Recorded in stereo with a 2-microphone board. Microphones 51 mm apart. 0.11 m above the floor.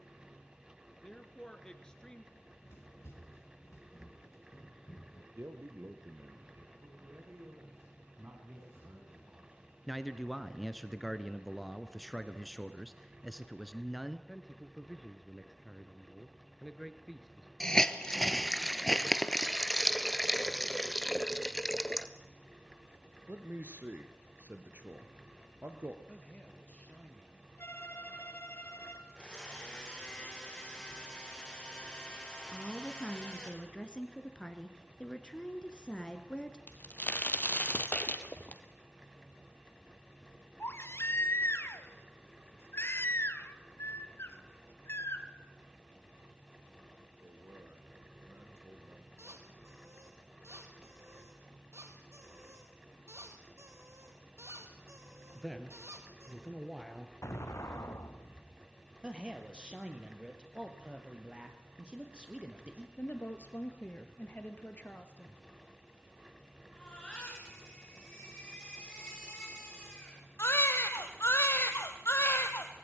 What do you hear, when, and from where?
1.0 s a man speaking: 15° left (ahead or behind), 1.7 m
2.3 s running footsteps: 55° left (ahead or behind), 5 m; by 5.2 s 70° left (ahead or behind), 7 m
5.3 s a man speaking: 55° right (ahead or behind), 2.5 m
6.8 s a man speaking: 65° right (ahead or behind), 9.5 m
8.2 s a man speaking: 35° right (ahead or behind), 6 m
9.9 s a man speaking: centre (ahead or behind), 1.1 m
14.3 s a man speaking: 30° left (ahead or behind), 1.3 m
17.6 s a hiss: 10° left (ahead or behind), 0.9 m
23.3 s a man speaking: 40° right (ahead or behind), 1.7 m
26.1 s a man speaking: 25° left (ahead or behind), 2.5 m
27.6 s a violin: 55° left (ahead or behind), 2.5 m
29.1 s a blender: 15° left (ahead or behind), 6 m
32.5 s a woman speaking: 15° left (ahead or behind), 1.8 m
36.7 s a crack: 35° left (ahead or behind), 1.5 m
40.6 s a baby crying: 55° left (ahead or behind), 1.1 m
47.2 s a man speaking: 70° right (ahead or behind), 4 m
49.2 s a squeak: 70° right (ahead or behind), 2.5 m
55.4 s a man speaking: 5° left (ahead or behind), 2.5 m
57.2 s an explosion: 85° left, 1.7 m
59.0 s a man speaking: 20° right (ahead or behind), 2.5 m
63.0 s a woman speaking: 35° left (ahead or behind), 2 m
66.7 s a baby crying: 15° left (ahead or behind), 8.5 m
70.4 s a baby crying: 50° left (ahead or behind), 1.8 m